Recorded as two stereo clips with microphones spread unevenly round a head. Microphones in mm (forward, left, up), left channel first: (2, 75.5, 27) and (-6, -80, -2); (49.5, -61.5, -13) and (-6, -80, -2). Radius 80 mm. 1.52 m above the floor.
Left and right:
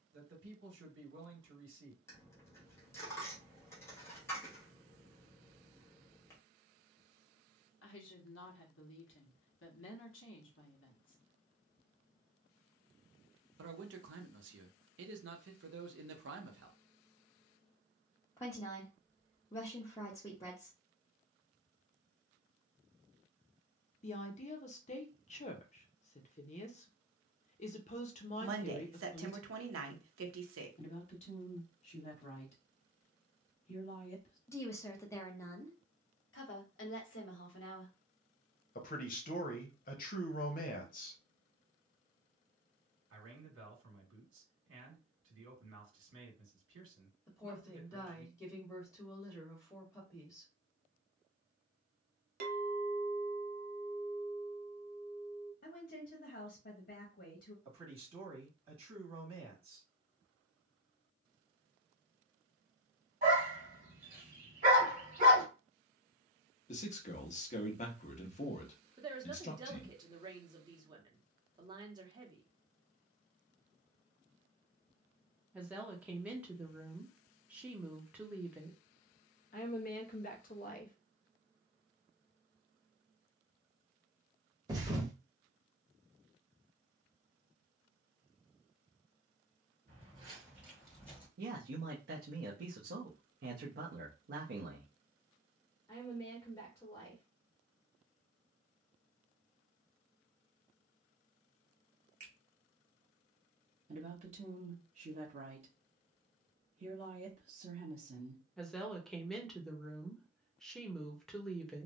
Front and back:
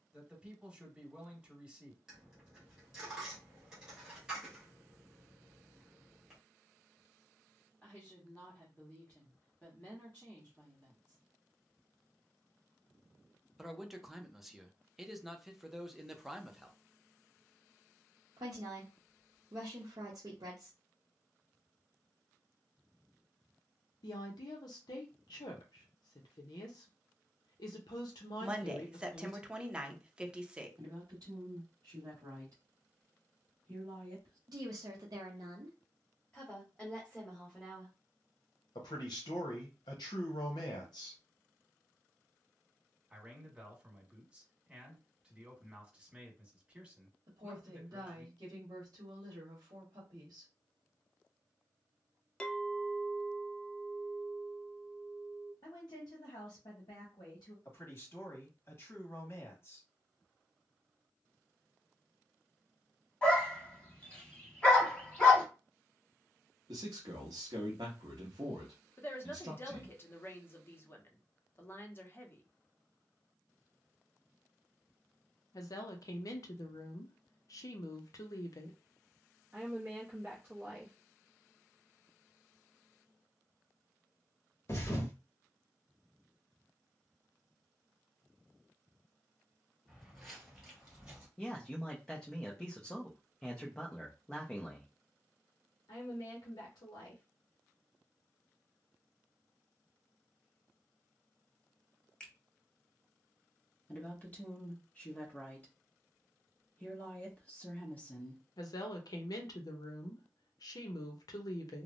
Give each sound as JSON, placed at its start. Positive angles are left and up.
{"t": 0.1, "sound": "a man speaking", "azimuth_deg": -85, "distance_m": 1.7}
{"t": 2.1, "sound": "a dropped coin", "azimuth_deg": 140, "distance_m": 1.0}
{"t": 7.8, "sound": "a woman speaking", "azimuth_deg": 95, "distance_m": 0.9}
{"t": 13.6, "sound": "a man speaking", "azimuth_deg": -85, "distance_m": 0.7}
{"t": 18.4, "sound": "a woman speaking", "azimuth_deg": 155, "distance_m": 0.8}
{"t": 24.0, "sound": "a woman speaking", "azimuth_deg": 45, "distance_m": 0.6}
{"t": 28.4, "sound": "a woman speaking", "azimuth_deg": -90, "distance_m": 0.8}
{"t": 30.8, "sound": "a woman speaking", "azimuth_deg": 140, "distance_m": 1.3}
{"t": 34.5, "sound": "a woman speaking", "azimuth_deg": 160, "distance_m": 0.6}
{"t": 36.3, "sound": "a woman speaking", "azimuth_deg": 100, "distance_m": 1.1}
{"t": 38.8, "sound": "a man speaking", "azimuth_deg": 55, "distance_m": 0.8}
{"t": 43.1, "sound": "a man speaking", "azimuth_deg": -90, "distance_m": 1.6}
{"t": 47.3, "sound": "a woman speaking", "azimuth_deg": 160, "distance_m": 1.1}
{"t": 52.4, "sound": "a clink", "azimuth_deg": -60, "distance_m": 0.7}
{"t": 55.6, "sound": "a woman speaking", "azimuth_deg": 55, "distance_m": 0.8}
{"t": 57.6, "sound": "a man speaking", "azimuth_deg": -35, "distance_m": 1.7}
{"t": 63.2, "sound": "a dog barking", "azimuth_deg": -55, "distance_m": 1.9}
{"t": 66.7, "sound": "a man speaking", "azimuth_deg": 135, "distance_m": 0.8}
{"t": 69.0, "sound": "a woman speaking", "azimuth_deg": -30, "distance_m": 0.9}
{"t": 75.5, "sound": "a woman speaking", "azimuth_deg": -5, "distance_m": 0.6}
{"t": 79.5, "sound": "a woman speaking", "azimuth_deg": 125, "distance_m": 0.7}
{"t": 84.7, "sound": "a thud", "azimuth_deg": -20, "distance_m": 1.3}
{"t": 89.9, "sound": "footsteps", "azimuth_deg": -85, "distance_m": 1.6}
{"t": 91.4, "sound": "a man speaking", "azimuth_deg": -60, "distance_m": 0.8}
{"t": 95.9, "sound": "a woman speaking", "azimuth_deg": 20, "distance_m": 0.7}
{"t": 102.2, "sound": "a finger snap", "azimuth_deg": -55, "distance_m": 1.4}
{"t": 103.9, "sound": "a woman speaking", "azimuth_deg": -45, "distance_m": 1.0}
{"t": 108.6, "sound": "a woman speaking", "azimuth_deg": 5, "distance_m": 0.7}